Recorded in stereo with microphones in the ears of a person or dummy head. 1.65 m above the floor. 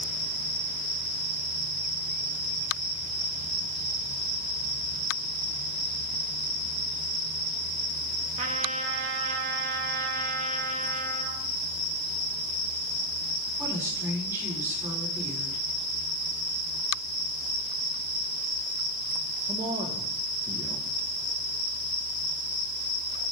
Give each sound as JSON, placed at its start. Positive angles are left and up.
{"t": 8.4, "sound": "a trumpet", "side_deg": -30, "distance_m": 1.3}
{"t": 13.6, "sound": "a woman speaking", "side_deg": -15, "distance_m": 4.5}
{"t": 19.5, "sound": "a man speaking", "side_deg": -15, "distance_m": 1.7}